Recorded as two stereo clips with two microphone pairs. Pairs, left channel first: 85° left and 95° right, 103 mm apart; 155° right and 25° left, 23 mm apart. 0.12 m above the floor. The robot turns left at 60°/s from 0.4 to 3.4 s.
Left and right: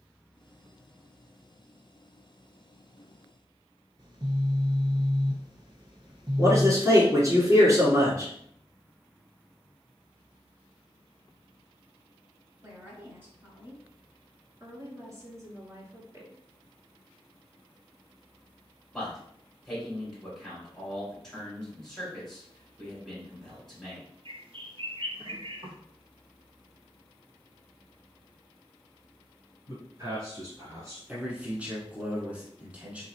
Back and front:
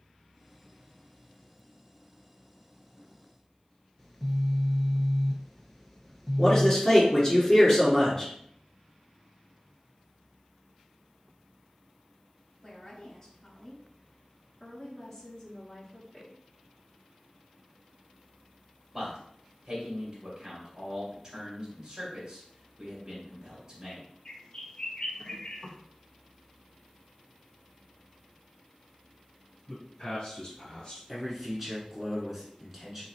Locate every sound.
4.0 s a phone buzzing: 80° right, 0.8 m
6.4 s a man speaking: 105° right, 2.0 m
12.6 s a woman speaking: 145° right, 1.8 m
14.6 s a woman speaking: 105° right, 1.7 m
18.9 s a man speaking: straight ahead, 1.8 m
24.2 s a bird: 110° right, 0.9 m
29.7 s a man speaking: 125° right, 1.9 m
31.1 s a man speaking: 40° right, 1.1 m